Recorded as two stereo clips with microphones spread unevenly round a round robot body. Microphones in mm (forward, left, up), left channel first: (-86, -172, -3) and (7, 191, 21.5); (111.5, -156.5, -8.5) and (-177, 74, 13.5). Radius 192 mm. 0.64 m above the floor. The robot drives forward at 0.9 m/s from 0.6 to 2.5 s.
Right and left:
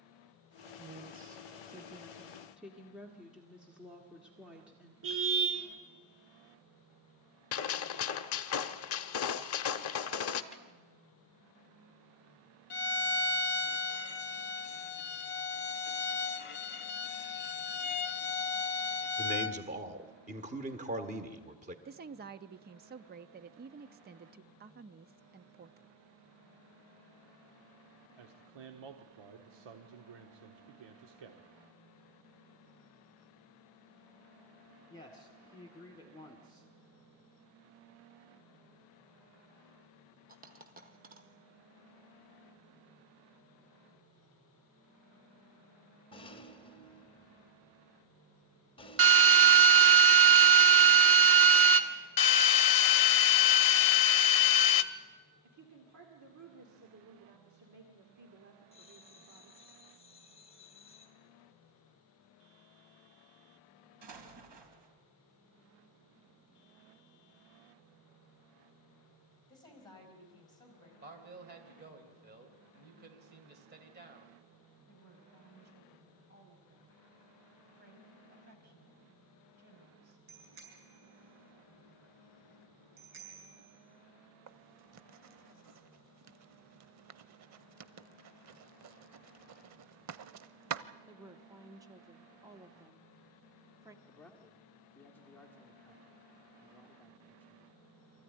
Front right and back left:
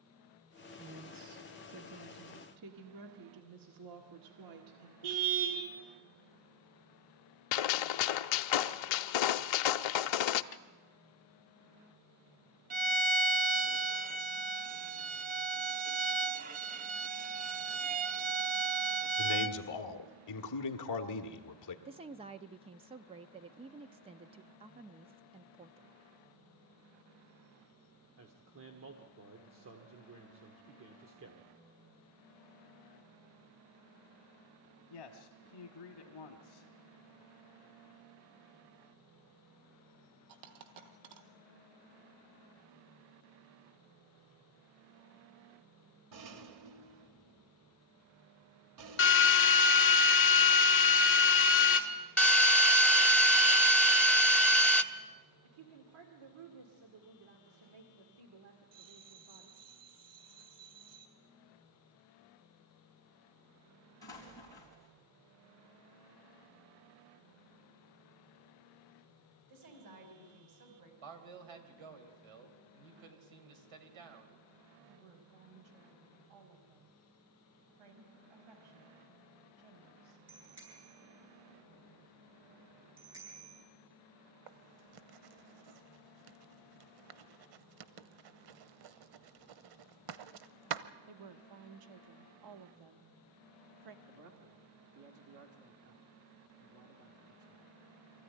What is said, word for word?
And taking, taking refuge in Missus Lawford's white and the names of all, including Carlini, were placed. This anxiety became so great that it even extended to Aramis and Porthos. As the clan multiplied, the sons and grandsons began to scatter. Yes, he agreed at once. This anxiety became so great. Barville had you going, Phil, and you couldn't seem to steady down. They were a long journey, all of them. Frank, affectionate, generous. They were fine children, all of them. Frank the Gruffin, the edge of the arts on the cut, and a lot of architecture.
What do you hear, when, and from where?
0.8 s a woman speaking: 85° left, 1.0 m; by 4.9 s 165° left, 1.8 m
5.0 s a car horn: 130° left, 4 m
7.5 s a gunshot: 45° right, 0.7 m
10.5 s a snare drum: 15° right, 1.1 m
12.7 s a violin: 160° right, 0.6 m
19.2 s a man speaking: 5° left, 1.6 m
21.9 s a woman speaking: 85° left, 0.5 m
28.2 s a man speaking: 85° left, 1.4 m
34.9 s a man speaking: 25° right, 1.6 m
40.3 s a dropped coin: 140° left, 1.7 m
46.1 s a rattle: straight behind, 1.9 m
49.0 s a drill: 15° left, 1.3 m
52.2 s a drill: 125° right, 1.0 m
55.4 s a woman speaking: 120° left, 2 m
58.7 s a bell: straight behind, 3 m
64.0 s an explosion: 45° left, 3.5 m
69.5 s a woman speaking: 175° left, 5.5 m
71.0 s a man speaking: 140° left, 3.5 m
74.9 s a woman speaking: 140° left, 4.5 m
80.3 s a bicycle bell: 60° left, 6 m
84.5 s writing: 120° left, 0.7 m
91.1 s a woman speaking: 160° left, 1.2 m
94.0 s a man speaking: 175° left, 1.9 m